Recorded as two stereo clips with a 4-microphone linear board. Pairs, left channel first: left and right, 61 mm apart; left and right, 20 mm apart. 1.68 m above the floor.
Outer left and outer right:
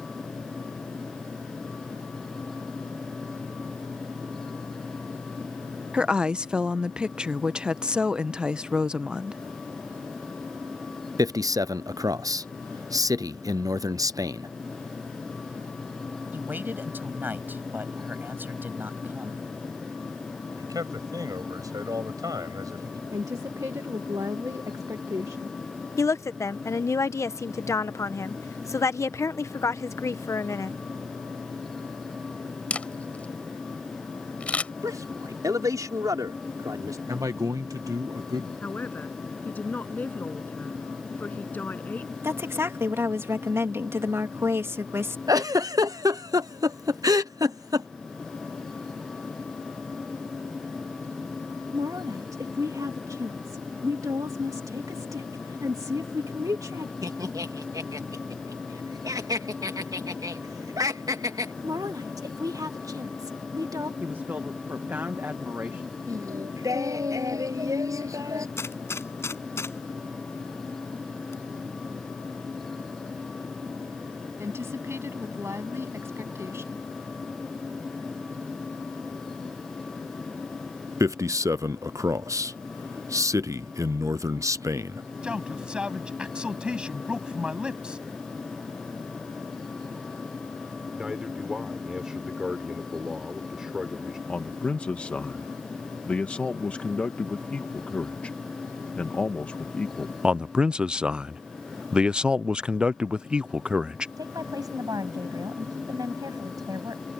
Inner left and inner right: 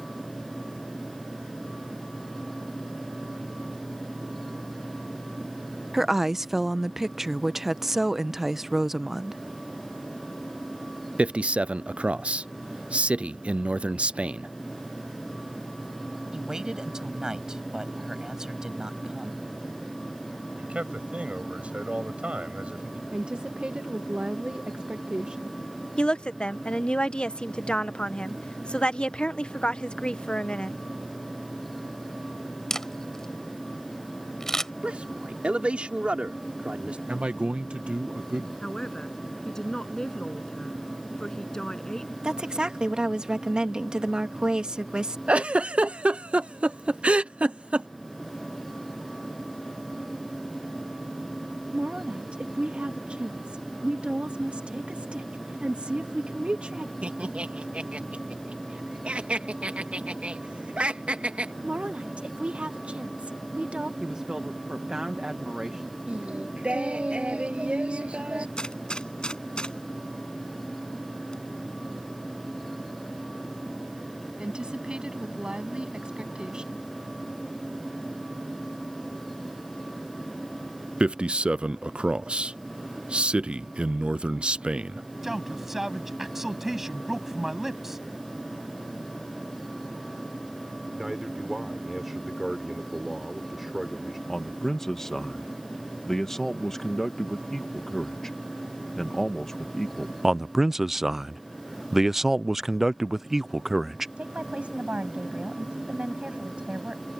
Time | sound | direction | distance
5.9 | a woman speaking | 15° right (ahead or behind) | ?
11.2 | a man speaking | 80° right | ?
16.3 | a man speaking | 30° right (ahead or behind) | ?
20.6 | a man speaking | 85° right | ?
23.1 | a woman speaking | 65° right (ahead or behind) | ?
26.0 | a woman speaking | 55° left (ahead or behind) | ?
32.7 | a camera shutter | 25° left (ahead or behind) | ?
34.8 | a man speaking | 75° right (ahead or behind) | ?
37.1 | a man speaking | 70° right (ahead or behind) | ?
38.6 | a man speaking | 25° left (ahead or behind) | ?
42.2 | a woman speaking | 45° right (ahead or behind) | ?
45.3 | a giggle | 85° right | ?
51.7 | a woman speaking | 75° right (ahead or behind) | ?
57.0 | laughter | 85° right | ?
61.6 | a woman speaking | 80° right | ?
64.0 | a woman speaking | 35° right (ahead or behind) | ?
66.1 | singing | 65° right (ahead or behind) | ?
68.6 | a gunshot | 45° left (ahead or behind) | ?
74.4 | a woman speaking | 45° right (ahead or behind) | ?
81.0 | a man speaking | 60° right (ahead or behind) | ?
85.2 | a man speaking | 15° right (ahead or behind) | ?
91.0 | a man speaking | 10° right (ahead or behind) | ?
94.3 | a man speaking | 20° left (ahead or behind) | ?
100.2 | a man speaking | 15° right (ahead or behind) | ?
104.2 | a woman speaking | 85° right | ?